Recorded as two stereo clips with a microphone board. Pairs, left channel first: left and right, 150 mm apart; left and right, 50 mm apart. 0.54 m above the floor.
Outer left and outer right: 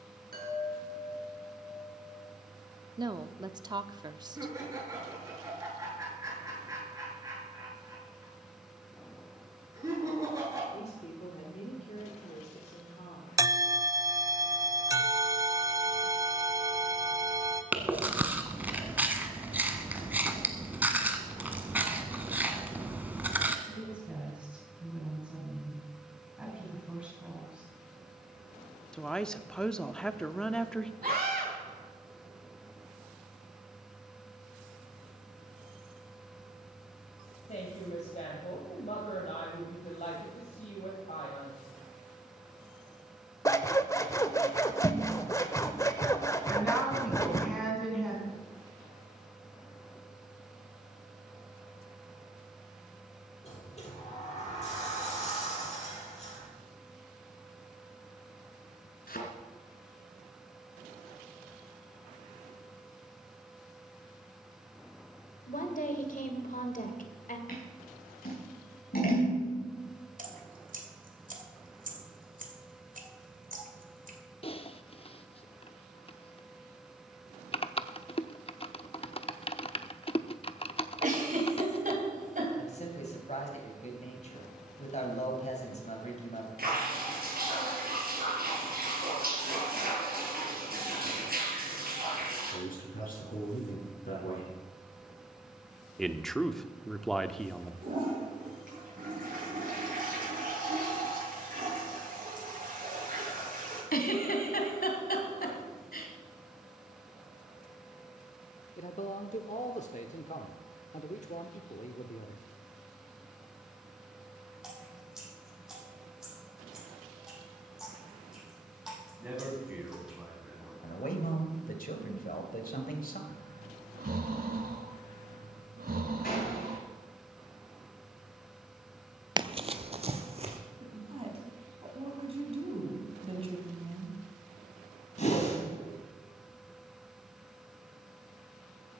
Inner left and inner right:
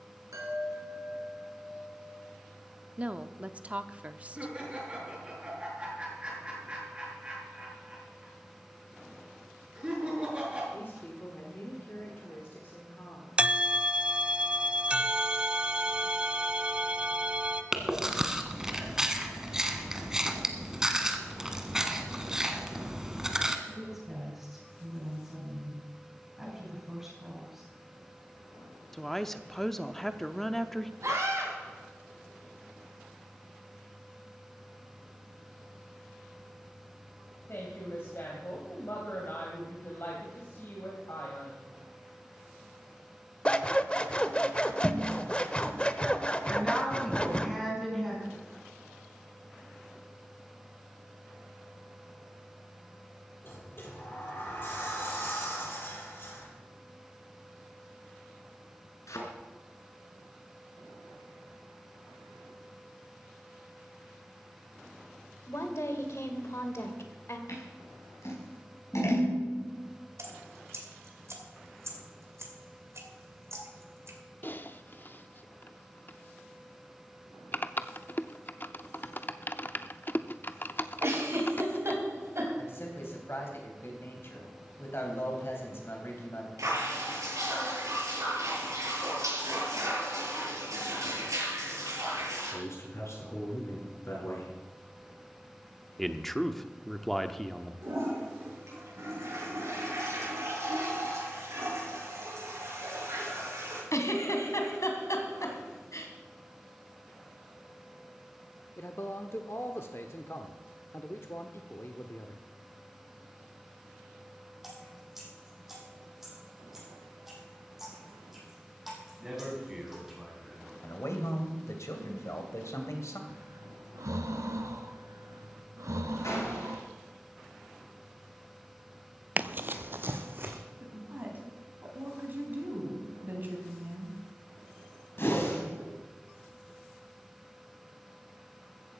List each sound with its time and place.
0.3 s a chime: 85° right, 4.5 m
3.0 s a woman speaking: 30° right (ahead or behind), 0.7 m
4.3 s laughter: 20° right (ahead or behind), 8 m
10.7 s a woman speaking: 45° left (ahead or behind), 1.8 m
13.4 s a bell: 25° right (ahead or behind), 0.9 m
17.7 s chewing: 10° right (ahead or behind), 1.4 m
23.7 s a woman speaking: 10° right (ahead or behind), 10 m
28.9 s a woman speaking: 5° left (ahead or behind), 0.7 m
31.0 s a scream: 85° right, 9 m
37.5 s a woman speaking: 50° left (ahead or behind), 2.5 m
43.5 s scissors: 20° left (ahead or behind), 0.9 m
46.5 s a woman speaking: centre (ahead or behind), 4 m
53.4 s a sliding door: 45° left (ahead or behind), 7 m
59.1 s a thud: 80° left, 3 m
65.5 s a woman speaking: 60° left (ahead or behind), 2 m
67.5 s scissors: 75° left (ahead or behind), 5 m
70.2 s dripping: 60° right (ahead or behind), 2.5 m
74.4 s typing on a keyboard: 40° left (ahead or behind), 0.6 m
81.0 s a giggle: 60° right (ahead or behind), 4 m
82.6 s a man speaking: 50° left (ahead or behind), 3.5 m
86.6 s dripping: 85° right, 4 m
92.5 s a man speaking: 65° left (ahead or behind), 7 m
96.0 s a man speaking: centre (ahead or behind), 0.8 m
97.8 s a toilet flushing: 70° right (ahead or behind), 6.5 m
103.9 s a giggle: 75° left (ahead or behind), 2.5 m
108.8 s a man speaking: 50° left (ahead or behind), 1.0 m
114.6 s dripping: 5° right (ahead or behind), 6 m
119.2 s a man speaking: 10° right (ahead or behind), 5 m
120.8 s a man speaking: 70° left (ahead or behind), 2.5 m
123.3 s breathing: 75° right (ahead or behind), 1.3 m
126.2 s a gunshot: 80° left, 9.5 m
129.4 s running footsteps: 30° right (ahead or behind), 0.6 m; by 130.6 s 45° right (ahead or behind), 2 m
130.8 s a woman speaking: 40° right (ahead or behind), 3.5 m
135.2 s a whoosh: 50° left (ahead or behind), 3 m